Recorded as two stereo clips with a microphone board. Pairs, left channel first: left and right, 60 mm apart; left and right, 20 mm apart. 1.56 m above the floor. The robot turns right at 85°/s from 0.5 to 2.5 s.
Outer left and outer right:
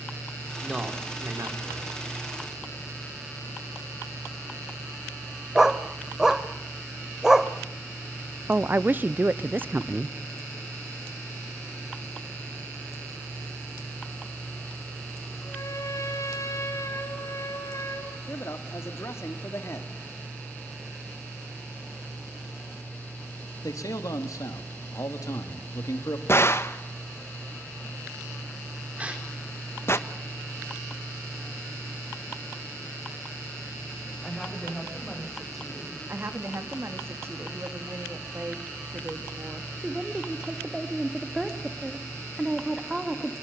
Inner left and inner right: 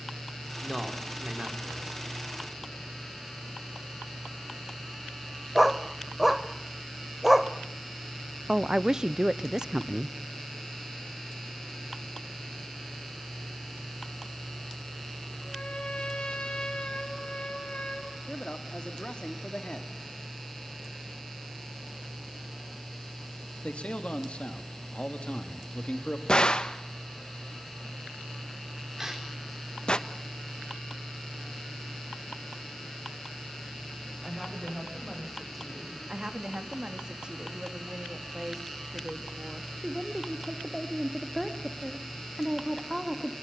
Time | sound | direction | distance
0.6 | a man speaking | straight behind | 4.5 m
5.5 | a dog barking | 10° right (ahead or behind) | 1.3 m
8.5 | a man speaking | 35° right (ahead or behind) | 0.9 m
15.4 | a trumpet | 65° left (ahead or behind) | 5 m
18.3 | a man speaking | 50° left (ahead or behind) | 2.5 m
23.6 | a man speaking | 70° left (ahead or behind) | 3 m
26.3 | a gunshot | 45° left (ahead or behind) | 1.3 m
29.0 | a gasp | 20° right (ahead or behind) | 5 m
34.2 | a woman speaking | 5° left (ahead or behind) | 8.5 m
36.1 | a woman speaking | 45° right (ahead or behind) | 3.5 m
39.8 | a woman speaking | 10° right (ahead or behind) | 2 m